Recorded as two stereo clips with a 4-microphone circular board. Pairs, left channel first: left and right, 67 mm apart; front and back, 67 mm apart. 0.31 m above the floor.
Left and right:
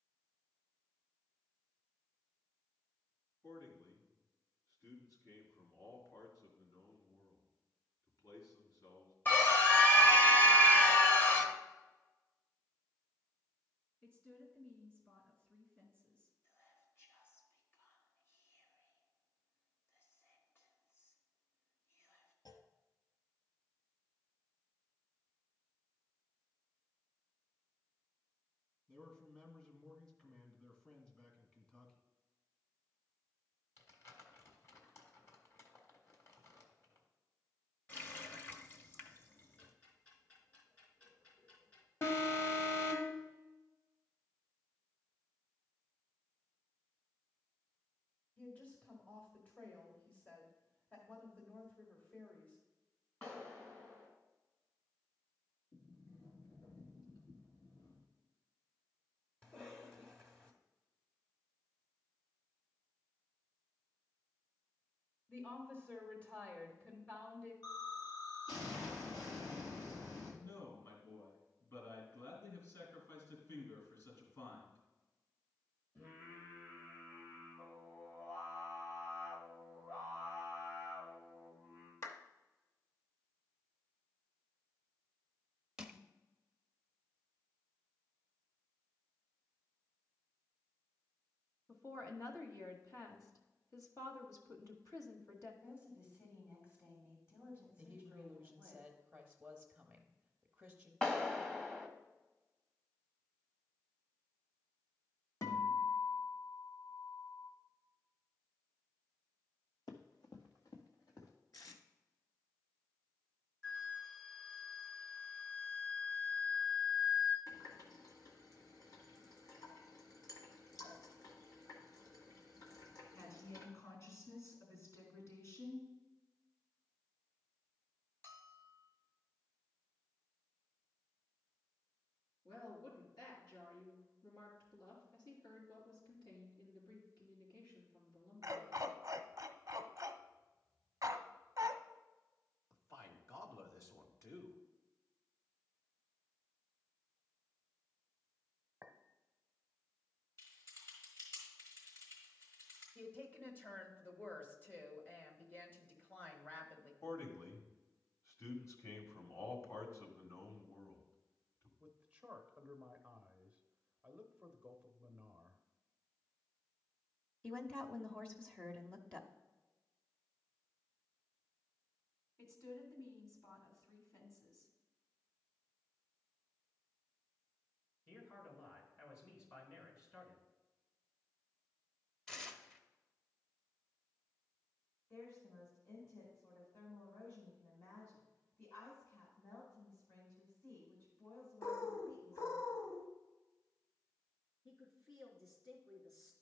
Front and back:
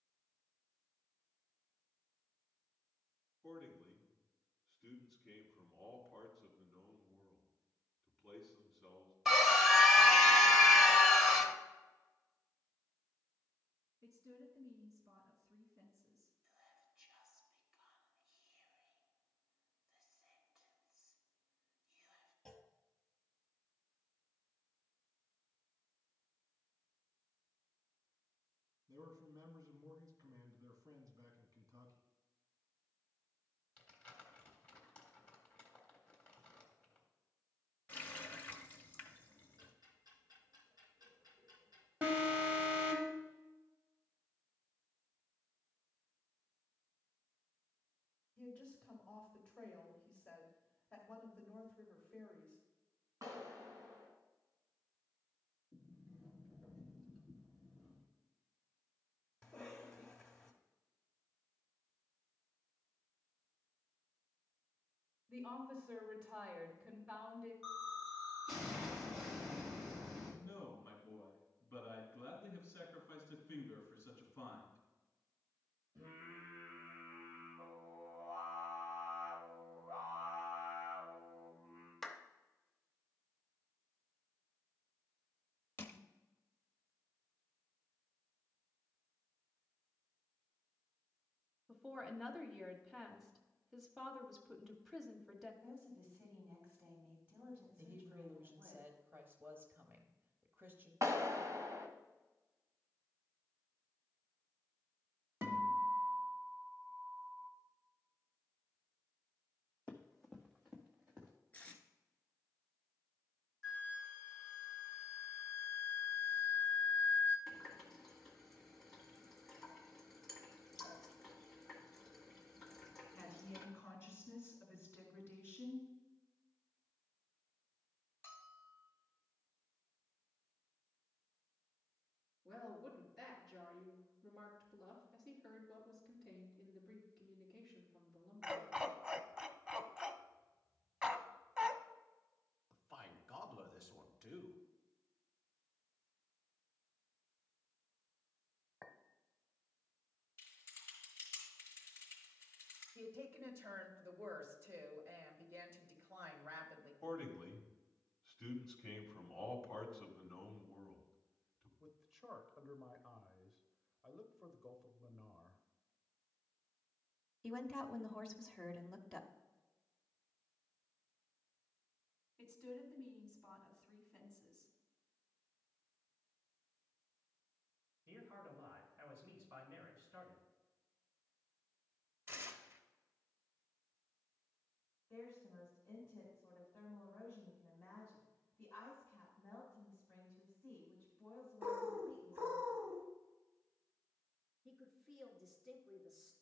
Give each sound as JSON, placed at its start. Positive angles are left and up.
{"t": 3.4, "sound": "a man speaking", "azimuth_deg": 90, "distance_m": 3.0}
{"t": 9.2, "sound": "a scream", "azimuth_deg": 100, "distance_m": 1.0}
{"t": 14.0, "sound": "a woman speaking", "azimuth_deg": 150, "distance_m": 3.5}
{"t": 16.4, "sound": "whispering", "azimuth_deg": 105, "distance_m": 1.4}
{"t": 22.4, "sound": "a clunk", "azimuth_deg": 85, "distance_m": 0.9}
{"t": 28.9, "sound": "a man speaking", "azimuth_deg": 160, "distance_m": 1.9}
{"t": 33.8, "sound": "crumpling", "azimuth_deg": 65, "distance_m": 1.5}
{"t": 37.9, "sound": "a running tap", "azimuth_deg": 50, "distance_m": 0.9}
{"t": 39.6, "sound": "ticking", "azimuth_deg": 155, "distance_m": 3.0}
{"t": 42.0, "sound": "an alarm", "azimuth_deg": 120, "distance_m": 1.4}
{"t": 48.4, "sound": "a woman speaking", "azimuth_deg": 55, "distance_m": 1.5}
{"t": 53.2, "sound": "a clap", "azimuth_deg": 150, "distance_m": 3.5}
{"t": 55.7, "sound": "a sliding door", "azimuth_deg": 95, "distance_m": 3.0}
{"t": 59.4, "sound": "a cough", "azimuth_deg": 50, "distance_m": 1.4}
{"t": 65.3, "sound": "a woman speaking", "azimuth_deg": 135, "distance_m": 1.2}
{"t": 67.6, "sound": "an explosion", "azimuth_deg": 105, "distance_m": 4.0}
{"t": 70.4, "sound": "a man speaking", "azimuth_deg": 55, "distance_m": 3.0}
{"t": 76.0, "sound": "singing", "azimuth_deg": 140, "distance_m": 2.5}
{"t": 82.0, "sound": "a clap", "azimuth_deg": 90, "distance_m": 0.9}
{"t": 85.8, "sound": "crushing", "azimuth_deg": -20, "distance_m": 0.6}
{"t": 91.7, "sound": "a woman speaking", "azimuth_deg": 95, "distance_m": 1.6}
{"t": 95.6, "sound": "a woman speaking", "azimuth_deg": 120, "distance_m": 2.0}
{"t": 97.8, "sound": "a woman speaking", "azimuth_deg": -165, "distance_m": 0.9}
{"t": 101.0, "sound": "a clap", "azimuth_deg": 155, "distance_m": 1.5}
{"t": 105.4, "sound": "a guitar", "azimuth_deg": 125, "distance_m": 1.6}
{"t": 109.9, "sound": "running footsteps", "azimuth_deg": 70, "distance_m": 1.1}
{"t": 111.5, "sound": "tape being pulled", "azimuth_deg": 65, "distance_m": 1.0}
{"t": 113.6, "sound": "a flute", "azimuth_deg": 65, "distance_m": 1.2}
{"t": 117.5, "sound": "a running tap", "azimuth_deg": 90, "distance_m": 1.8}
{"t": 123.1, "sound": "a woman speaking", "azimuth_deg": 60, "distance_m": 4.0}
{"t": 128.2, "sound": "a bell", "azimuth_deg": 55, "distance_m": 2.5}
{"t": 132.4, "sound": "a woman speaking", "azimuth_deg": 90, "distance_m": 4.0}
{"t": 138.4, "sound": "a dog barking", "azimuth_deg": -100, "distance_m": 0.6}
{"t": 142.7, "sound": "a man speaking", "azimuth_deg": 100, "distance_m": 1.7}
{"t": 148.8, "sound": "a clink", "azimuth_deg": -80, "distance_m": 1.0}
{"t": 150.4, "sound": "typing on a keyboard", "azimuth_deg": 55, "distance_m": 4.0}
{"t": 152.9, "sound": "a woman speaking", "azimuth_deg": 140, "distance_m": 1.5}
{"t": 157.0, "sound": "a man speaking", "azimuth_deg": 80, "distance_m": 1.9}
{"t": 161.8, "sound": "a man speaking", "azimuth_deg": -100, "distance_m": 0.8}
{"t": 167.4, "sound": "a woman speaking", "azimuth_deg": 70, "distance_m": 0.9}
{"t": 172.4, "sound": "a woman speaking", "azimuth_deg": 75, "distance_m": 2.5}
{"t": 178.1, "sound": "a man speaking", "azimuth_deg": 130, "distance_m": 3.5}
{"t": 182.3, "sound": "tearing paper", "azimuth_deg": 165, "distance_m": 0.9}
{"t": 185.1, "sound": "a woman speaking", "azimuth_deg": 65, "distance_m": 1.9}
{"t": 191.6, "sound": "a bird", "azimuth_deg": 125, "distance_m": 1.0}
{"t": 194.7, "sound": "a woman speaking", "azimuth_deg": 100, "distance_m": 2.5}